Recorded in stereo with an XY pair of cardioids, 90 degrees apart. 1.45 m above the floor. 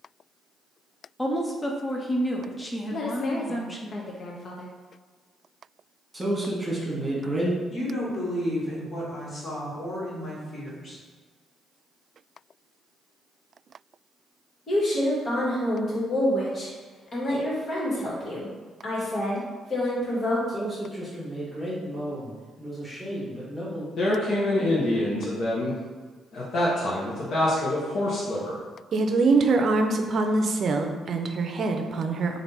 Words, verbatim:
Almost before he knew it, she had won an exemption. Cried the grandfather. So Sir Tristram made great. You don't believe in what I saw or in my fears. You should have gone home to Woolwich and let your friends help you, I said, feeling provoked. So Sir Tristram made great moan and was ashamed, but noble. There came an Indian to them at that time with a basket of horse liver. It leaned her arms upon the sill and her head upon her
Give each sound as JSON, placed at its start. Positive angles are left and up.
{"t": 1.2, "sound": "a woman speaking", "azimuth_deg": 25, "distance_m": 0.7}
{"t": 2.9, "sound": "a woman speaking", "azimuth_deg": 60, "distance_m": 0.5}
{"t": 6.1, "sound": "a man speaking", "azimuth_deg": -10, "distance_m": 1.6}
{"t": 7.7, "sound": "a woman speaking", "azimuth_deg": 40, "distance_m": 2.0}
{"t": 14.7, "sound": "a woman speaking", "azimuth_deg": 55, "distance_m": 1.7}
{"t": 20.5, "sound": "a man speaking", "azimuth_deg": 10, "distance_m": 1.7}
{"t": 24.0, "sound": "a man speaking", "azimuth_deg": 65, "distance_m": 0.9}
{"t": 28.9, "sound": "a woman speaking", "azimuth_deg": -55, "distance_m": 0.5}